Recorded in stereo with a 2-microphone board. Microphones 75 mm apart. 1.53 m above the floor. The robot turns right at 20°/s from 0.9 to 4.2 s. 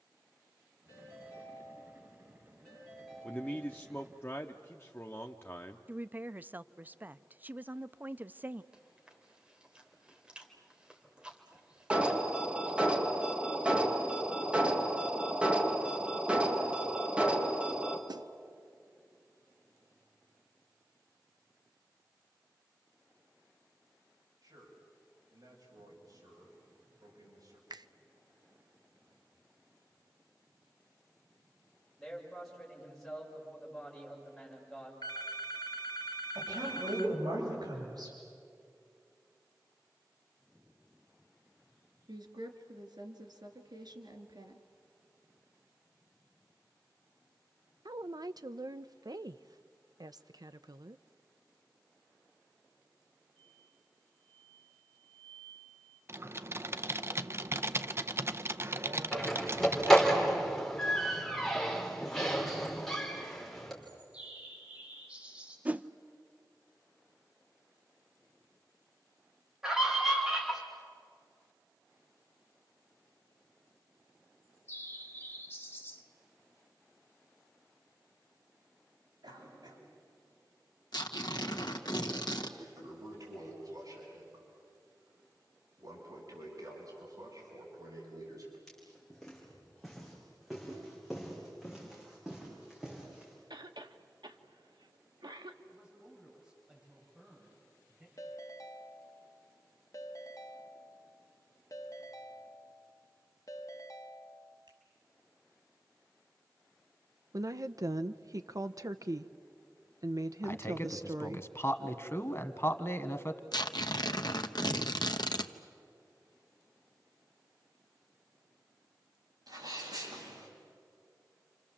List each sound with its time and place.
0.9 s a ringtone: 130° left, 9.5 m; by 3.8 s 170° right, 9.5 m
3.2 s a man speaking: 15° left (ahead or behind), 0.8 m; by 5.8 s 35° left (ahead or behind), 0.8 m
5.9 s a woman speaking: 25° right (ahead or behind), 0.5 m
8.7 s chewing: 15° right (ahead or behind), 2.5 m
11.9 s an alarm: 15° right (ahead or behind), 2 m
18.1 s a snare drum: 70° right (ahead or behind), 0.5 m
24.4 s a man speaking: 60° right (ahead or behind), 8.5 m
27.7 s a finger snap: 65° right (ahead or behind), 0.5 m
32.0 s a man speaking: 5° left (ahead or behind), 7.5 m
35.0 s a phone ringing: 65° left (ahead or behind), 1.2 m
36.4 s a woman speaking: 70° right (ahead or behind), 8.5 m
42.1 s a woman speaking: 70° right (ahead or behind), 2.5 m
47.9 s a woman speaking: 60° right (ahead or behind), 0.7 m
53.4 s an explosion: 5° left (ahead or behind), 4 m
56.1 s typing on a keyboard: 35° right (ahead or behind), 0.6 m
59.1 s a door slam: 5° left (ahead or behind), 4.5 m
63.8 s a bird: 15° right (ahead or behind), 5 m
65.7 s a whoosh: 20° right (ahead or behind), 0.5 m
69.6 s a scream: 10° right (ahead or behind), 2.5 m
74.4 s a bird: 30° left (ahead or behind), 1.2 m
79.2 s a cough: 70° right (ahead or behind), 9.5 m
80.9 s tearing paper: 70° left (ahead or behind), 1.7 m
82.6 s a toilet flushing: 60° right (ahead or behind), 7 m
88.7 s footsteps: 5° left (ahead or behind), 7 m; by 93.4 s 10° right (ahead or behind), 8.5 m
93.5 s a cough: 80° right, 1.7 m
95.7 s a man speaking: 10° right (ahead or behind), 7 m
98.2 s a ringtone: 50° left (ahead or behind), 1.1 m
104.7 s a finger snap: 85° right, 8 m
107.3 s a woman speaking: 50° right (ahead or behind), 0.8 m
110.4 s a man speaking: 40° left (ahead or behind), 1.4 m
113.5 s tearing paper: 70° left (ahead or behind), 0.9 m
119.5 s a sneeze: 60° right (ahead or behind), 9.5 m